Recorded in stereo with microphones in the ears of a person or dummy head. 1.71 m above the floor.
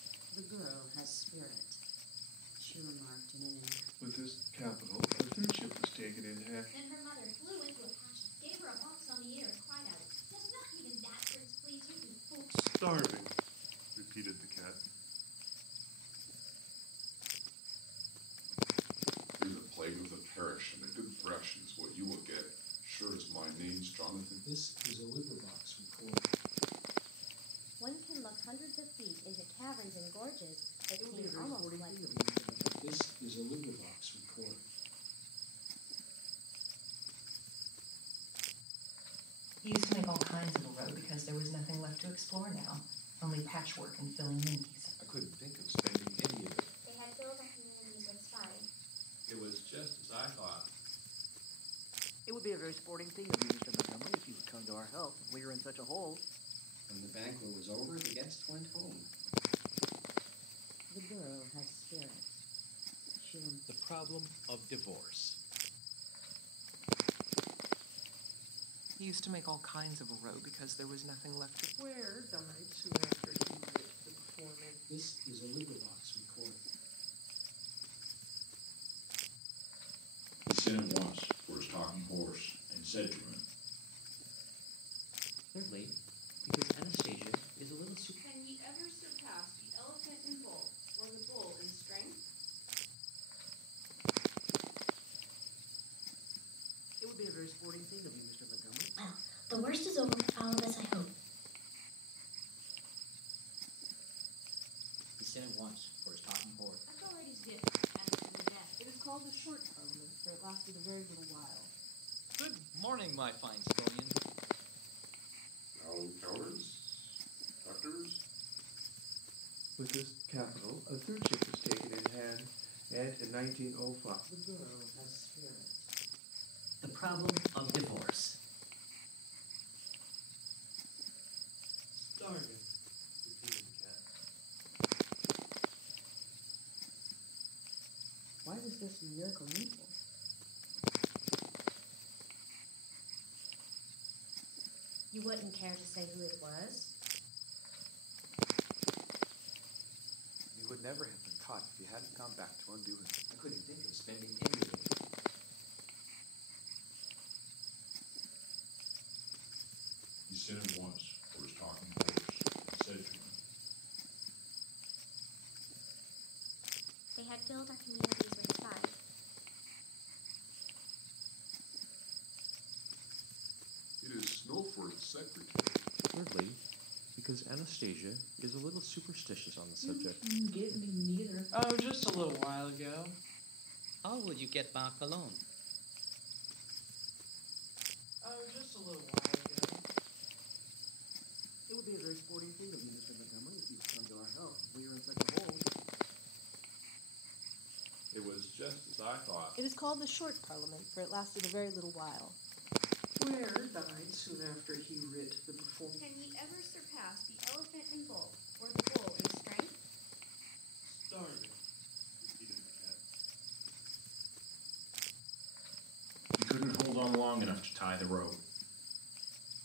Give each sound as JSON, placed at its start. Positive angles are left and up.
{"t": 0.3, "sound": "a woman speaking", "side_deg": -85, "distance_m": 1.8}
{"t": 4.0, "sound": "a man speaking", "side_deg": 5, "distance_m": 2.5}
{"t": 6.7, "sound": "a woman speaking", "side_deg": 50, "distance_m": 5.5}
{"t": 12.5, "sound": "a man speaking", "side_deg": -55, "distance_m": 1.0}
{"t": 19.4, "sound": "a man speaking", "side_deg": -45, "distance_m": 3.5}
{"t": 24.4, "sound": "a man speaking", "side_deg": 25, "distance_m": 6.0}
{"t": 27.8, "sound": "a woman speaking", "side_deg": 20, "distance_m": 0.9}
{"t": 31.0, "sound": "a man speaking", "side_deg": 55, "distance_m": 1.3}
{"t": 32.8, "sound": "a man speaking", "side_deg": 40, "distance_m": 3.0}
{"t": 39.6, "sound": "a woman speaking", "side_deg": 10, "distance_m": 7.0}
{"t": 45.0, "sound": "a man speaking", "side_deg": 10, "distance_m": 2.0}
{"t": 46.8, "sound": "a woman speaking", "side_deg": 20, "distance_m": 7.5}
{"t": 49.3, "sound": "a man speaking", "side_deg": -60, "distance_m": 4.0}
{"t": 52.3, "sound": "a man speaking", "side_deg": 10, "distance_m": 0.5}
{"t": 56.9, "sound": "a man speaking", "side_deg": 0, "distance_m": 3.5}
{"t": 60.9, "sound": "a woman speaking", "side_deg": 15, "distance_m": 0.8}
{"t": 63.7, "sound": "a man speaking", "side_deg": 40, "distance_m": 0.6}
{"t": 69.0, "sound": "a woman speaking", "side_deg": -75, "distance_m": 0.6}
{"t": 71.8, "sound": "a woman speaking", "side_deg": -10, "distance_m": 1.6}
{"t": 74.9, "sound": "a man speaking", "side_deg": -20, "distance_m": 3.0}
{"t": 80.5, "sound": "a man speaking", "side_deg": 65, "distance_m": 4.0}
{"t": 85.5, "sound": "a man speaking", "side_deg": 45, "distance_m": 1.1}
{"t": 88.2, "sound": "a woman speaking", "side_deg": 60, "distance_m": 6.0}
{"t": 97.0, "sound": "a man speaking", "side_deg": 75, "distance_m": 1.0}
{"t": 99.0, "sound": "a woman speaking", "side_deg": 0, "distance_m": 6.0}
{"t": 105.2, "sound": "a man speaking", "side_deg": -70, "distance_m": 1.8}
{"t": 106.9, "sound": "a woman speaking", "side_deg": 70, "distance_m": 1.9}
{"t": 108.8, "sound": "a woman speaking", "side_deg": -25, "distance_m": 1.2}
{"t": 112.4, "sound": "a man speaking", "side_deg": -65, "distance_m": 0.8}
{"t": 115.8, "sound": "a man speaking", "side_deg": -10, "distance_m": 4.5}
{"t": 119.8, "sound": "a man speaking", "side_deg": -50, "distance_m": 1.0}
{"t": 124.2, "sound": "a woman speaking", "side_deg": 25, "distance_m": 1.8}
{"t": 126.8, "sound": "a man speaking", "side_deg": -75, "distance_m": 3.0}
{"t": 131.9, "sound": "a man speaking", "side_deg": 40, "distance_m": 5.0}
{"t": 138.4, "sound": "a man speaking", "side_deg": 0, "distance_m": 1.3}
{"t": 145.1, "sound": "a woman speaking", "side_deg": -50, "distance_m": 1.6}
{"t": 150.5, "sound": "a man speaking", "side_deg": -25, "distance_m": 1.2}
{"t": 153.3, "sound": "a man speaking", "side_deg": 65, "distance_m": 4.0}
{"t": 160.3, "sound": "a man speaking", "side_deg": 50, "distance_m": 6.0}
{"t": 167.2, "sound": "a woman speaking", "side_deg": 70, "distance_m": 0.9}
{"t": 174.0, "sound": "a man speaking", "side_deg": 70, "distance_m": 1.4}
{"t": 176.2, "sound": "a man speaking", "side_deg": -80, "distance_m": 0.5}
{"t": 179.8, "sound": "a woman speaking", "side_deg": -20, "distance_m": 5.0}
{"t": 181.5, "sound": "a woman speaking", "side_deg": 0, "distance_m": 1.8}
{"t": 184.0, "sound": "a man speaking", "side_deg": -40, "distance_m": 0.6}
{"t": 188.2, "sound": "a woman speaking", "side_deg": 20, "distance_m": 7.0}
{"t": 191.7, "sound": "a man speaking", "side_deg": 80, "distance_m": 0.8}
{"t": 198.1, "sound": "a man speaking", "side_deg": -35, "distance_m": 1.1}
{"t": 199.6, "sound": "a woman speaking", "side_deg": 20, "distance_m": 0.6}
{"t": 203.2, "sound": "a woman speaking", "side_deg": -25, "distance_m": 2.5}
{"t": 206.0, "sound": "a woman speaking", "side_deg": 45, "distance_m": 1.2}
{"t": 210.8, "sound": "a man speaking", "side_deg": 45, "distance_m": 4.0}
{"t": 216.4, "sound": "a man speaking", "side_deg": -75, "distance_m": 2.5}